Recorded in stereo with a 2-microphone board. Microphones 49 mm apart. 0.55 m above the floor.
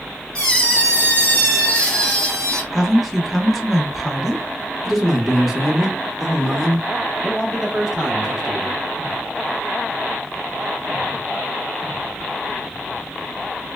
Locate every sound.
0.3 s a squeak: 20° left (ahead or behind), 1.4 m
2.7 s a woman speaking: centre (ahead or behind), 0.7 m
4.8 s a man speaking: 5° right (ahead or behind), 0.9 m
7.2 s a man speaking: 10° right (ahead or behind), 1.1 m